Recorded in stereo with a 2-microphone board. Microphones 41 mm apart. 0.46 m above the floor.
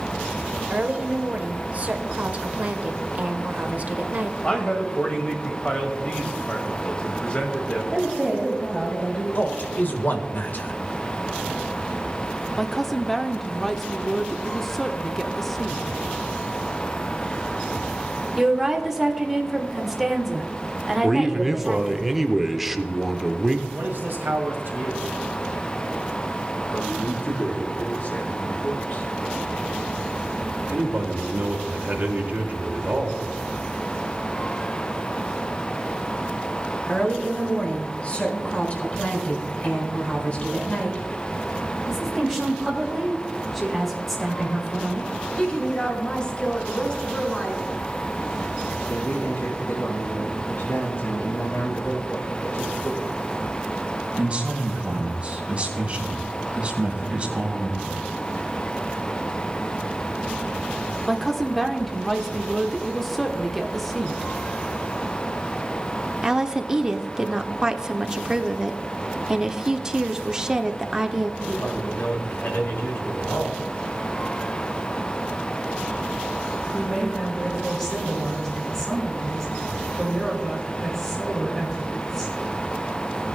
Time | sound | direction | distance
0.7 | a woman speaking | 40° right (ahead or behind) | 1.3 m
4.4 | a man speaking | 30° left (ahead or behind) | 2 m
7.9 | a woman speaking | 10° left (ahead or behind) | 2.5 m
9.3 | a man speaking | 50° left (ahead or behind) | 1.5 m
12.6 | a woman speaking | 5° left (ahead or behind) | 0.7 m
18.4 | a woman speaking | 5° right (ahead or behind) | 1.7 m
21.0 | a man speaking | 5° right (ahead or behind) | 0.9 m
23.8 | a man speaking | 60° right (ahead or behind) | 2.5 m
26.7 | a man speaking | 50° left (ahead or behind) | 6 m
30.7 | a man speaking | 50° right (ahead or behind) | 2.0 m
36.9 | a woman speaking | 35° left (ahead or behind) | 4.5 m
41.9 | a woman speaking | 5° left (ahead or behind) | 1.8 m
45.4 | a woman speaking | 25° left (ahead or behind) | 5 m
48.9 | a man speaking | 65° left (ahead or behind) | 3.5 m
54.2 | a man speaking | 35° right (ahead or behind) | 3 m
61.1 | a woman speaking | centre (ahead or behind) | 1.0 m
66.2 | a woman speaking | 15° right (ahead or behind) | 0.8 m
71.4 | a man speaking | 70° left (ahead or behind) | 4 m
76.7 | a woman speaking | 10° left (ahead or behind) | 5 m